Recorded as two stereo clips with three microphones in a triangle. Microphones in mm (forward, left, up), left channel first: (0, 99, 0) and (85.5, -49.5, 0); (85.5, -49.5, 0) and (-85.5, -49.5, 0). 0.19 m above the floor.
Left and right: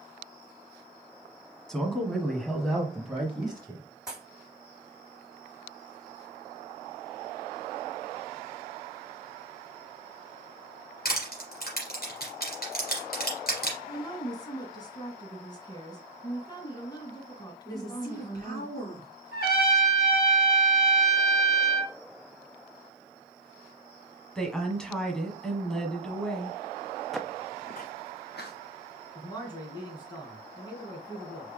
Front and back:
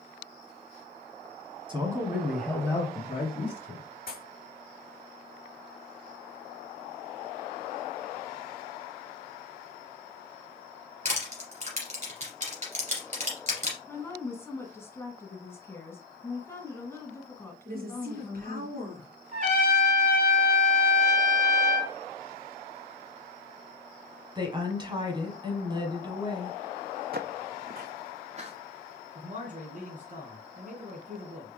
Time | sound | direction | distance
1.7 | a man speaking | 155° right | 1.3 m
4.1 | a pop | 25° left | 1.4 m
11.1 | crushing | 135° left | 2.5 m
13.9 | a woman speaking | 65° left | 1.4 m
17.6 | a woman speaking | 175° right | 3.5 m
19.3 | a trumpet | 145° left | 3.5 m
24.4 | a woman speaking | 160° right | 1.3 m
27.1 | footsteps | 150° right | 0.6 m
29.1 | a man speaking | 175° left | 2 m